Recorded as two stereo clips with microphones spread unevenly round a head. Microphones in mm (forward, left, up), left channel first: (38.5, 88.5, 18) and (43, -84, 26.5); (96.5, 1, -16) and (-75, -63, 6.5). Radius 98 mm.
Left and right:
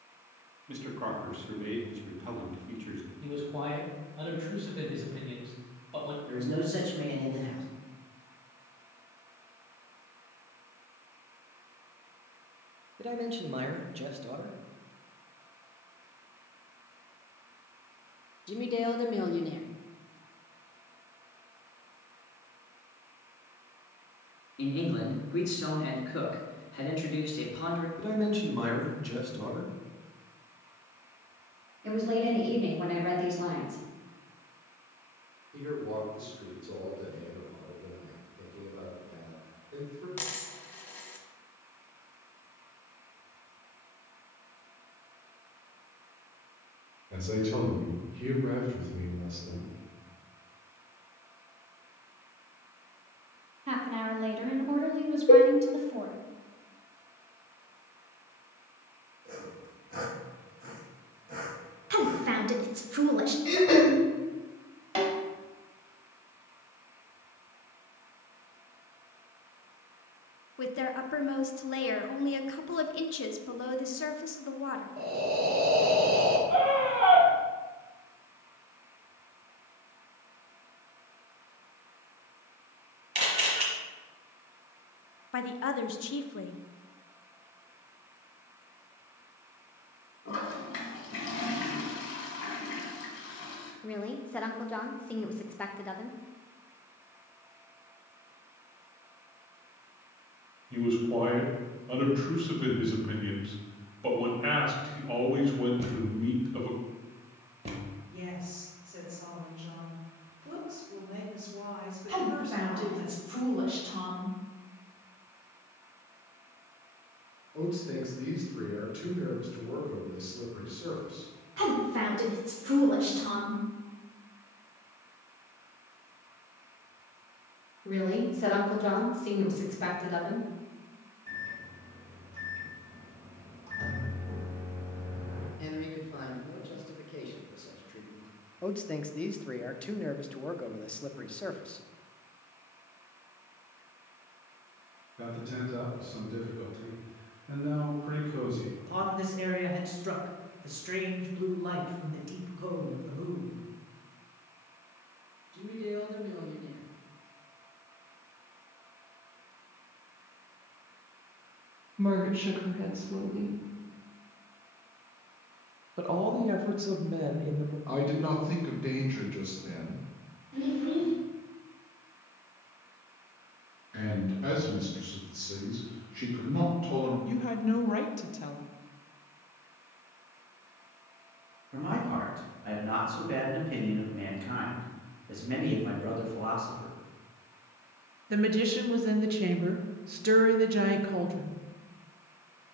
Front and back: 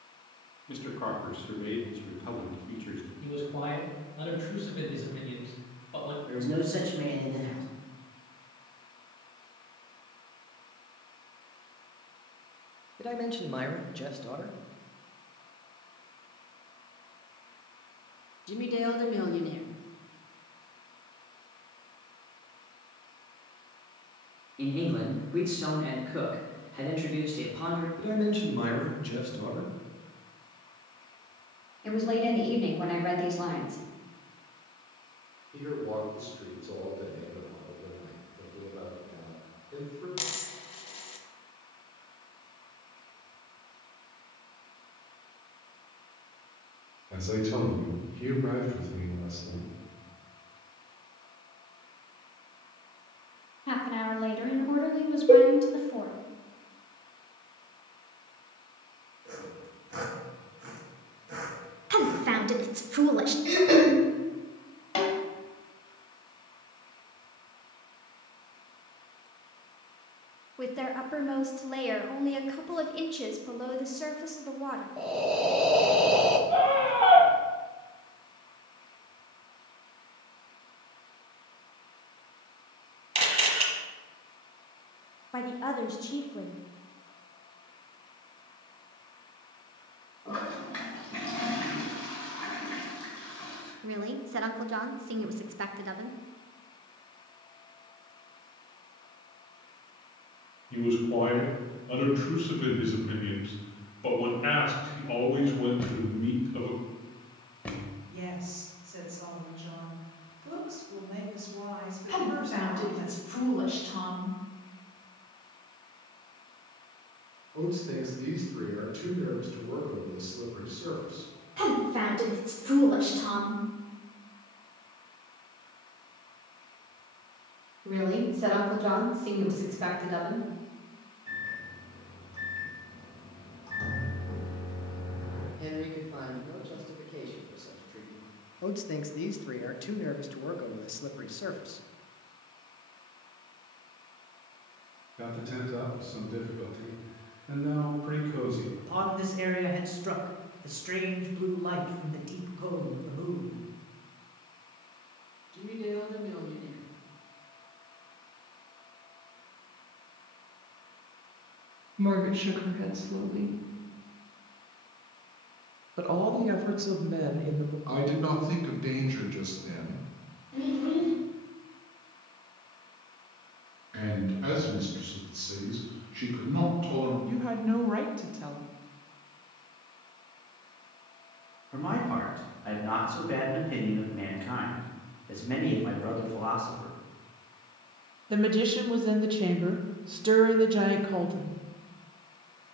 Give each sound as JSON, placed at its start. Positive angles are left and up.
{"t": 0.7, "sound": "a man speaking", "azimuth_deg": -40, "distance_m": 1.3}
{"t": 3.2, "sound": "a man speaking", "azimuth_deg": -30, "distance_m": 3.0}
{"t": 6.3, "sound": "a man speaking", "azimuth_deg": -120, "distance_m": 2.0}
{"t": 13.0, "sound": "a man speaking", "azimuth_deg": -55, "distance_m": 0.7}
{"t": 18.5, "sound": "a woman speaking", "azimuth_deg": 30, "distance_m": 0.6}
{"t": 24.6, "sound": "a man speaking", "azimuth_deg": 120, "distance_m": 1.9}
{"t": 28.0, "sound": "a man speaking", "azimuth_deg": -15, "distance_m": 2.0}
{"t": 31.8, "sound": "a woman speaking", "azimuth_deg": -70, "distance_m": 3.0}
{"t": 35.5, "sound": "a man speaking", "azimuth_deg": -80, "distance_m": 2.5}
{"t": 40.2, "sound": "a dropped coin", "azimuth_deg": 25, "distance_m": 0.6}
{"t": 47.1, "sound": "a man speaking", "azimuth_deg": -85, "distance_m": 2.5}
{"t": 53.7, "sound": "a woman speaking", "azimuth_deg": -35, "distance_m": 1.3}
{"t": 55.3, "sound": "a cowbell", "azimuth_deg": 135, "distance_m": 1.6}
{"t": 59.2, "sound": "sawing", "azimuth_deg": -135, "distance_m": 1.4}
{"t": 61.9, "sound": "a woman speaking", "azimuth_deg": -130, "distance_m": 0.7}
{"t": 63.5, "sound": "throat clearing", "azimuth_deg": 155, "distance_m": 1.4}
{"t": 65.0, "sound": "a snare drum", "azimuth_deg": -35, "distance_m": 1.7}
{"t": 70.6, "sound": "a woman speaking", "azimuth_deg": 110, "distance_m": 0.7}
{"t": 75.0, "sound": "breathing", "azimuth_deg": -80, "distance_m": 0.8}
{"t": 76.5, "sound": "a scream", "azimuth_deg": -55, "distance_m": 2.5}
{"t": 83.2, "sound": "a camera shutter", "azimuth_deg": -130, "distance_m": 1.3}
{"t": 85.3, "sound": "a woman speaking", "azimuth_deg": 90, "distance_m": 0.5}
{"t": 90.2, "sound": "a toilet flushing", "azimuth_deg": 105, "distance_m": 1.4}
{"t": 93.8, "sound": "a woman speaking", "azimuth_deg": 175, "distance_m": 0.5}
{"t": 100.7, "sound": "a man speaking", "azimuth_deg": -25, "distance_m": 2.5}
{"t": 105.8, "sound": "a thud", "azimuth_deg": -70, "distance_m": 1.0}
{"t": 108.1, "sound": "a woman speaking", "azimuth_deg": -140, "distance_m": 2.0}
{"t": 112.1, "sound": "a woman speaking", "azimuth_deg": -30, "distance_m": 3.0}
{"t": 117.5, "sound": "a man speaking", "azimuth_deg": -170, "distance_m": 3.0}
{"t": 121.6, "sound": "a woman speaking", "azimuth_deg": -100, "distance_m": 1.5}
{"t": 127.8, "sound": "a woman speaking", "azimuth_deg": 140, "distance_m": 1.6}
{"t": 131.3, "sound": "a microwave", "azimuth_deg": -35, "distance_m": 2.0}
{"t": 135.6, "sound": "a man speaking", "azimuth_deg": 130, "distance_m": 1.4}
{"t": 138.6, "sound": "a man speaking", "azimuth_deg": 10, "distance_m": 0.6}
{"t": 145.2, "sound": "a man speaking", "azimuth_deg": -115, "distance_m": 1.5}
{"t": 148.8, "sound": "a man speaking", "azimuth_deg": -120, "distance_m": 1.2}
{"t": 155.5, "sound": "a woman speaking", "azimuth_deg": -75, "distance_m": 3.0}
{"t": 162.0, "sound": "a woman speaking", "azimuth_deg": -165, "distance_m": 0.8}
{"t": 166.0, "sound": "a woman speaking", "azimuth_deg": -140, "distance_m": 0.7}
{"t": 167.9, "sound": "a man speaking", "azimuth_deg": -170, "distance_m": 1.2}
{"t": 170.5, "sound": "a child speaking", "azimuth_deg": -65, "distance_m": 3.0}
{"t": 173.9, "sound": "a man speaking", "azimuth_deg": -140, "distance_m": 1.7}
{"t": 177.2, "sound": "a woman speaking", "azimuth_deg": 110, "distance_m": 0.6}
{"t": 181.7, "sound": "a man speaking", "azimuth_deg": -55, "distance_m": 1.9}
{"t": 188.3, "sound": "a woman speaking", "azimuth_deg": -95, "distance_m": 0.7}